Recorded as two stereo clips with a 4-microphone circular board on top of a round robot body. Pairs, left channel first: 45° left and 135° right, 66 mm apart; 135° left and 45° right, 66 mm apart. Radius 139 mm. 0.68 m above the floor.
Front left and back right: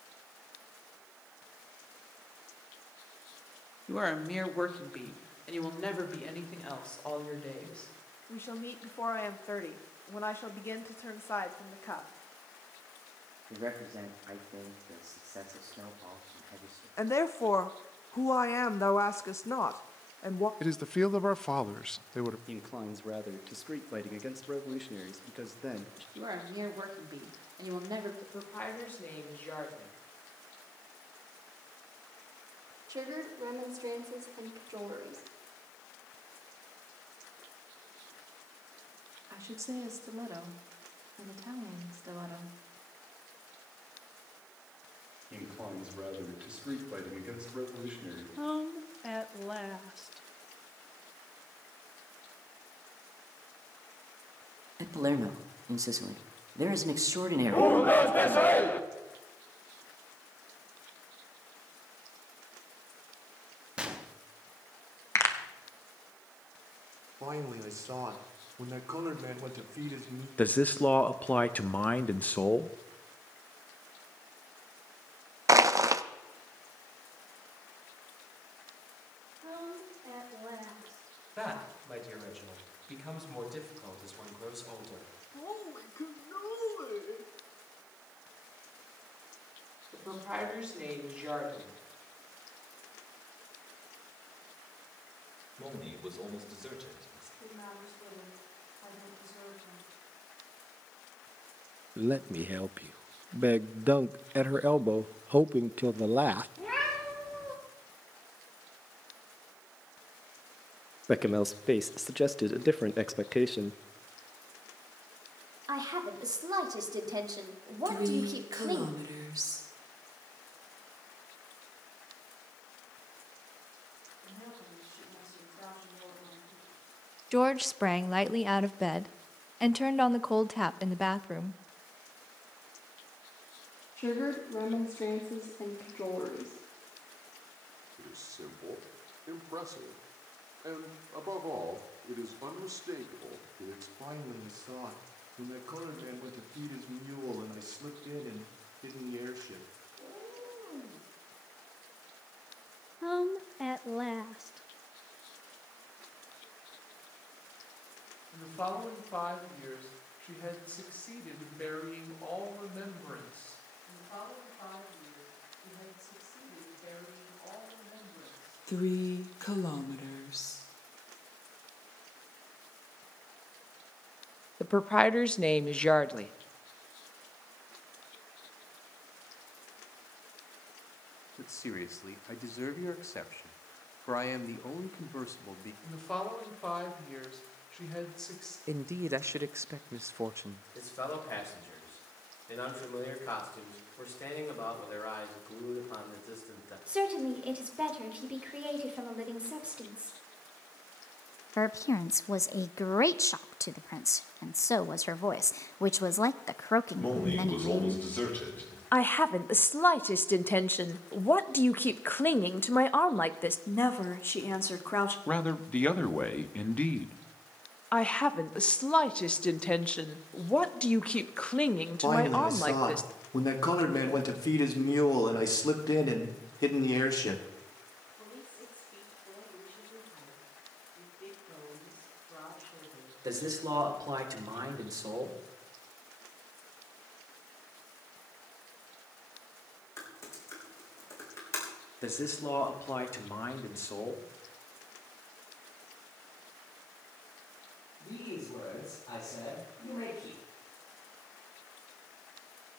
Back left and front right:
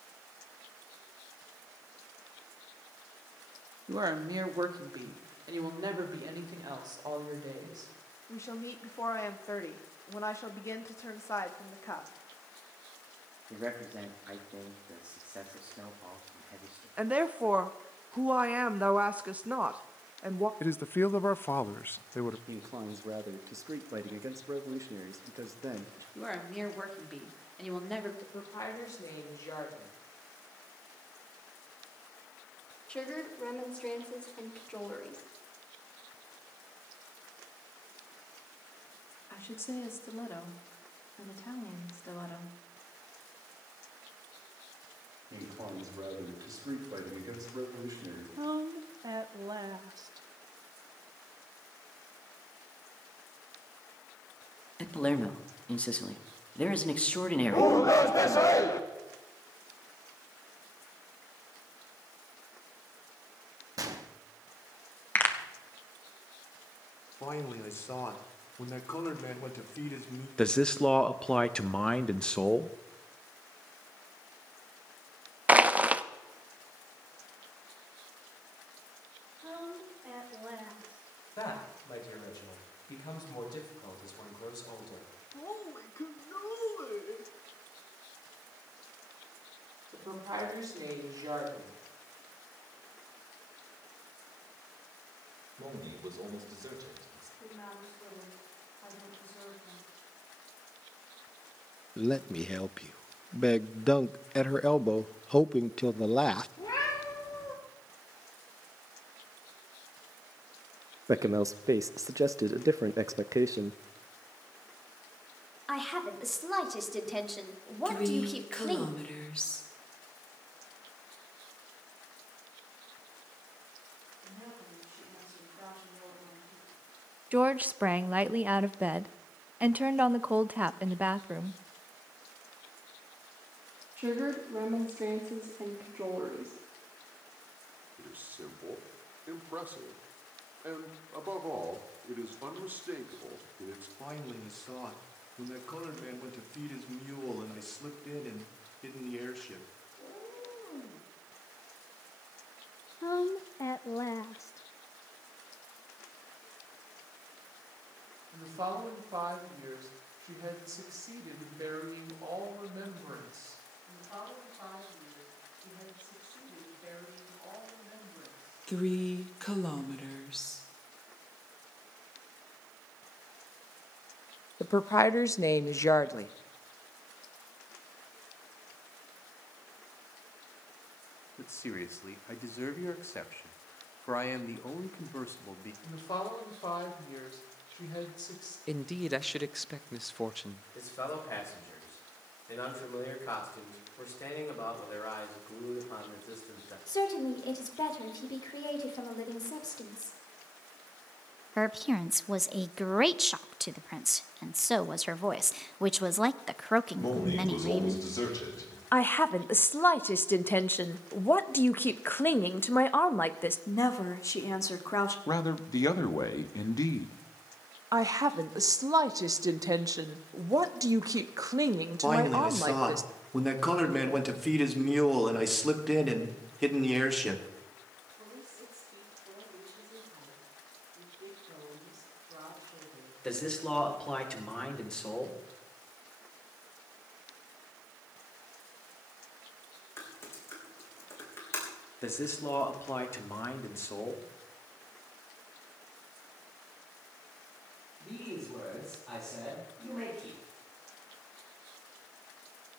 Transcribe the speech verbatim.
You are a mere working bee, and you will never be anything else all your days. We shall meet before I am thirty, when I shall begin to turn aside from the cup. You represent, I think, the success of snowballs from Heatherstone. And therefore, who I am thou askest not, and what... It is the field of our fathers. They would have... He inclines rather to street fighting against the revolutionaries, because then... You are a mere working bee, and you will never... The proprietor's name is Jardin. Sugar remonstrances from cajoleries. I should say a stiletto, an Italian stiletto. He inclines rather to street fighting against revolutionaries. Home at last. At Palermo, in Sicily, there is an extraordinary... Finally, I saw it. When that colored man went to feed his meat... Does this law apply to mind and soul? That, my dear Reginald, becomes more difficult as one grows older. Holy cannoli! The proprietor's name is Jardin. Moni was almost deserted. Three hours later, I don't deserve him. Let me help you. Begged Dunk at her elbow, hoping till the last. Bechamel's face suggested a different expectation. I haven't the slightest intention. What Three do you keep clean? Kilometers. George sprang lightly out of bed and turned on the cold tap in the bathroom. Triggered remonstrances and cajoleries. It is simple, impressive, and above all, it is unmistakable that it's finally I saw it. When that colored man went to feed his mule and I slipped in and hid in the airship. Home at last. In the following five years, she had succeeded in burying all remembrance. In the following five years, she had succeeded in burying all remembrance. Three kilometers. The proprietor's name is Yardley. But seriously, I deserve your exception, for I am the only conversable being. In the following five years, she had six... Indeed, I should expect misfortune. His fellow passengers, in unfamiliar costumes, were standing about with their eyes glued upon the distant depths. Certainly, it is better if he be created from a living substance. Her appearance was a great shock to the prince, and so was her voice, which was like the croaking of many ravens. I haven't the slightest intention. What do you keep clinging to my arm like this? Never, she answered, crouching. Rather the other way, indeed. I haven't the slightest intention. What do you keep clinging to Finally, my arm I saw like this? When that colored man went to feed his mule and I slipped in and hid in the airship. Does this law apply to mind and soul? Does this law apply to mind and soul? These words, I said, you may keep.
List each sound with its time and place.
3.9 s a woman speaking: 45° right, 1.4 m; by 7.9 s 30° right, 4 m
8.3 s a woman speaking: 95° left, 1.7 m
13.5 s a man speaking: 110° right, 2 m
17.0 s a woman speaking: 20° left, 0.8 m
20.6 s a man speaking: 120° left, 0.6 m
22.5 s a man speaking: 50° right, 1.4 m
26.1 s a woman speaking: 140° right, 1.9 m
28.2 s a woman speaking: 105° left, 4 m
32.9 s a woman speaking: 150° right, 3.5 m
39.3 s a woman speaking: 175° right, 2.5 m
45.3 s a man speaking: 60° right, 6 m
48.4 s a woman speaking: 50° right, 1.4 m
54.8 s a man speaking: 155° right, 1.8 m
57.5 s a shout: 105° left, 1.5 m
63.8 s a gunshot: 60° right, 1.7 m
65.2 s a pop: 80° left, 2 m
67.2 s a man speaking: 175° right, 2 m
70.4 s a man speaking: 75° left, 0.8 m
75.5 s crushing: 110° right, 0.8 m
79.4 s a woman speaking: 110° right, 4.5 m
81.4 s a man speaking: 135° left, 4 m
85.3 s a woman speaking: 90° left, 1.9 m
89.9 s a woman speaking: 60° right, 7 m
95.6 s a man speaking: 55° right, 4.5 m
97.4 s a woman speaking: 75° left, 8 m
102.0 s a man speaking: 155° right, 0.5 m
106.6 s a cat meowing: 125° left, 7 m
111.1 s a man speaking: 45° right, 0.7 m
115.7 s a woman speaking: 135° right, 2.5 m
117.8 s a woman speaking: 150° right, 3.5 m
124.2 s a woman speaking: 15° left, 7 m
127.3 s a woman speaking: 50° right, 0.7 m
134.0 s a woman speaking: 5° left, 2.5 m
138.0 s a man speaking: 105° right, 2.5 m
144.0 s a man speaking: 140° right, 2 m
150.0 s a cat meowing: 165° left, 5.5 m
153.0 s a woman speaking: 140° left, 0.6 m
158.3 s a woman speaking: 20° right, 4.5 m
163.9 s a woman speaking: 25° left, 9.5 m
168.7 s a woman speaking: 55° left, 1.1 m
174.6 s a woman speaking: 115° left, 0.7 m
181.4 s a man speaking: 85° left, 1.2 m
185.8 s a woman speaking: 125° left, 3.5 m
188.7 s a man speaking: 135° right, 0.6 m
190.8 s a man speaking: 90° left, 4 m
196.9 s a woman speaking: 155° left, 3 m
201.6 s a woman speaking: 40° left, 0.6 m
207.0 s a man speaking: 105° left, 5.5 m
208.9 s a woman speaking: 90° left, 1.0 m
213.7 s a woman speaking: 95° left, 1.5 m
215.3 s a man speaking: 115° left, 1.1 m
217.9 s a woman speaking: 25° right, 1.1 m
222.0 s a man speaking: 45° left, 3 m
228.2 s a woman speaking: 20° right, 8.5 m
233.2 s a man speaking: 150° right, 3.5 m
240.0 s typing on a keyboard: 85° left, 5.5 m
242.0 s a man speaking: 90° left, 2.5 m
248.0 s a man speaking: 45° left, 8 m